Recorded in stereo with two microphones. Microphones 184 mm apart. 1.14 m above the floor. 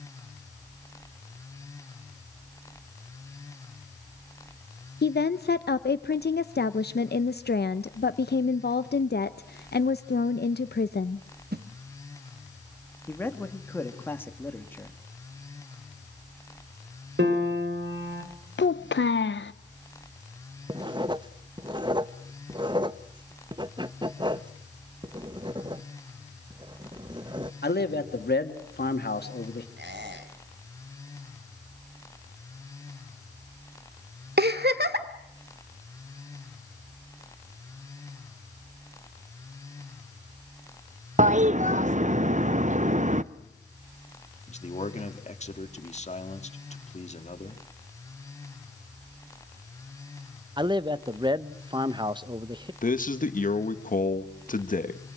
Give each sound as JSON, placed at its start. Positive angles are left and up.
{"t": 5.0, "sound": "a woman speaking", "side_deg": 60, "distance_m": 0.6}
{"t": 11.5, "sound": "a whoosh", "side_deg": -60, "distance_m": 0.9}
{"t": 13.1, "sound": "a man speaking", "side_deg": 10, "distance_m": 1.9}
{"t": 17.2, "sound": "a piano", "side_deg": -85, "distance_m": 4.5}
{"t": 18.6, "sound": "a child speaking", "side_deg": 80, "distance_m": 0.6}
{"t": 20.7, "sound": "writing", "side_deg": -25, "distance_m": 0.6}
{"t": 27.6, "sound": "a man speaking", "side_deg": 60, "distance_m": 2.0}
{"t": 29.8, "sound": "a squeak", "side_deg": -70, "distance_m": 3.0}
{"t": 34.4, "sound": "a giggle", "side_deg": -65, "distance_m": 1.4}
{"t": 41.2, "sound": "a toilet flushing", "side_deg": -40, "distance_m": 0.6}
{"t": 44.5, "sound": "a man speaking", "side_deg": 40, "distance_m": 2.0}
{"t": 50.6, "sound": "a man speaking", "side_deg": -25, "distance_m": 0.8}
{"t": 52.8, "sound": "a man speaking", "side_deg": 45, "distance_m": 1.5}